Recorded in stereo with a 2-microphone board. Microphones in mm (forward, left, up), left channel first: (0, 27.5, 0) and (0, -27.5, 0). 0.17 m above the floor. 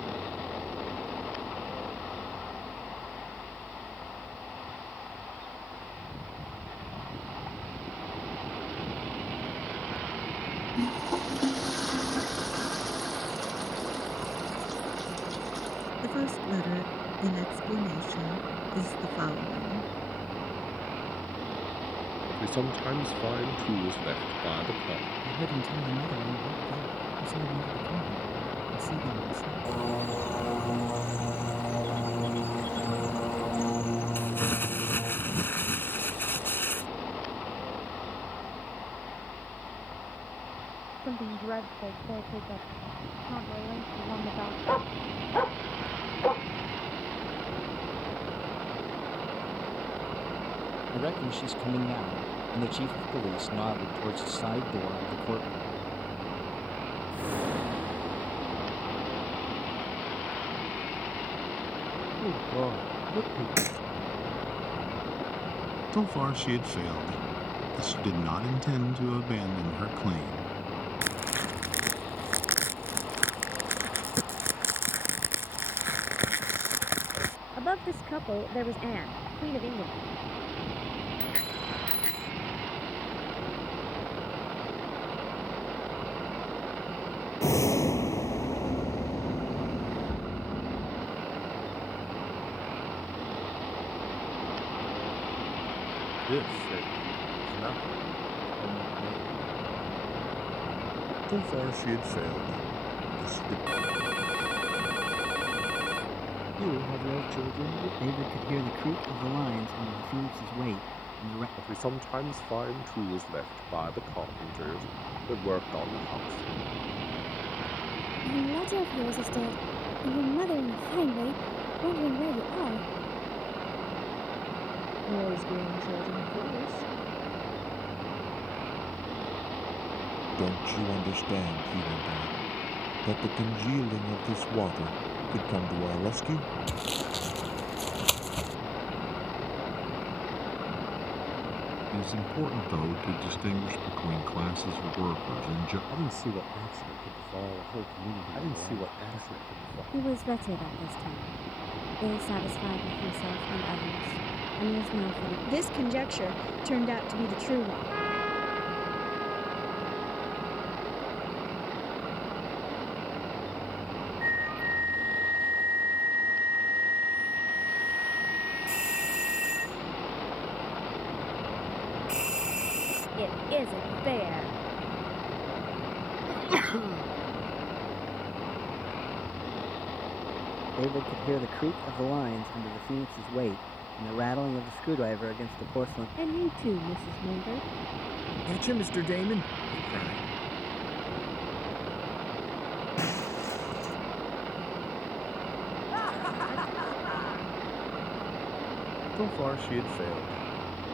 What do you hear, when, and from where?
10.8 s a toilet flushing: centre (ahead or behind)
16.0 s a woman speaking: 55° right (ahead or behind)
22.3 s a man speaking: 25° right (ahead or behind)
25.2 s a man speaking: 15° right (ahead or behind)
29.6 s a bird: 45° left (ahead or behind)
34.1 s crumpling: 45° left (ahead or behind)
41.0 s a woman speaking: 15° left (ahead or behind)
44.7 s a dog barking: 25° left (ahead or behind)
50.9 s a man speaking: 10° right (ahead or behind)
57.1 s a whoosh: 35° right (ahead or behind)
62.2 s a man speaking: 25° left (ahead or behind)
63.6 s a gunshot: 60° right (ahead or behind)
65.9 s a man speaking: 15° right (ahead or behind)
71.0 s tearing paper: 45° right (ahead or behind)
77.6 s a woman speaking: 15° left (ahead or behind)
81.2 s a bicycle bell: 15° left (ahead or behind)
87.4 s a whoosh: 75° left (ahead or behind)
96.3 s a man speaking: 15° left (ahead or behind)
101.3 s a man speaking: 60° right (ahead or behind)
103.7 s a ringtone: 25° right (ahead or behind)
106.6 s a man speaking: 10° right (ahead or behind)
108.0 s a man speaking: 20° right (ahead or behind)
111.6 s a man speaking: 20° left (ahead or behind)
118.2 s a woman speaking: 40° left (ahead or behind)
125.1 s a woman speaking: 55° right (ahead or behind)
130.4 s a man speaking: 55° left (ahead or behind)
136.7 s sawing: centre (ahead or behind)
141.9 s a man speaking: 30° right (ahead or behind)
145.9 s a man speaking: 65° right (ahead or behind)
148.3 s a man speaking: 30° right (ahead or behind)
149.9 s a woman speaking: 55° left (ahead or behind)
155.5 s a woman speaking: 15° right (ahead or behind)
157.9 s a trumpet: 25° right (ahead or behind)
164.2 s a flute: 45° right (ahead or behind)
168.7 s a doorbell: 15° right (ahead or behind)
173.2 s a woman speaking: 40° right (ahead or behind)
176.3 s a sneeze: 25° right (ahead or behind)
180.8 s a man speaking: 35° left (ahead or behind)
186.2 s a woman speaking: 45° left (ahead or behind)
188.5 s a man speaking: 45° left (ahead or behind)
193.0 s breaking glass: 55° left (ahead or behind)
195.9 s laughter: 50° left (ahead or behind)
199.2 s a man speaking: 15° left (ahead or behind)